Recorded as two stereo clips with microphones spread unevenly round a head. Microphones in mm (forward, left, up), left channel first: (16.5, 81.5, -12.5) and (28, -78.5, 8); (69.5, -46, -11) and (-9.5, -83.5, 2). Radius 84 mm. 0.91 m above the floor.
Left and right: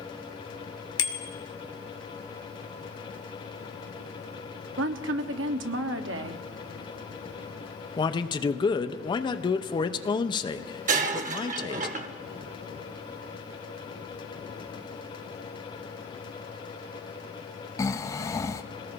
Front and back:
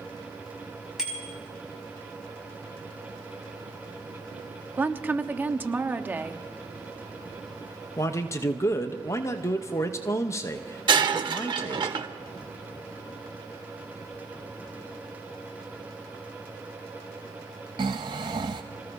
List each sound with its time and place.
1.0 s a bicycle bell: 115° left, 2 m
4.8 s a woman speaking: 85° right, 1.3 m
8.0 s a man speaking: 55° left, 0.9 m
10.9 s breaking glass: 130° right, 1.1 m
17.8 s snoring: 155° left, 0.6 m